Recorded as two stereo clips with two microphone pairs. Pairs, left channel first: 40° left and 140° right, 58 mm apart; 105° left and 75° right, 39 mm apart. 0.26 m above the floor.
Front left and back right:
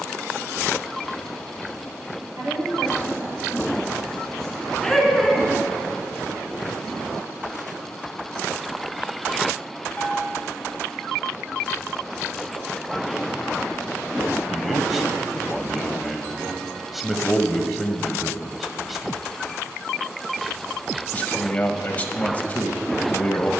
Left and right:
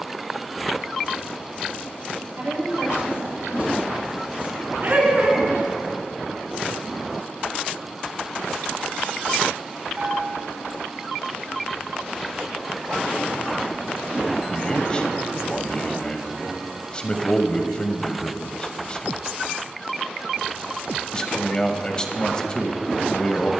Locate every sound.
2.4 s a woman speaking: 115° right, 5.5 m; by 4.6 s 120° right, 6.5 m
4.8 s laughter: 45° right, 3 m
10.0 s a bell: 25° right, 2 m
14.5 s a man speaking: 135° left, 1.0 m
21.1 s a man speaking: 60° left, 1.0 m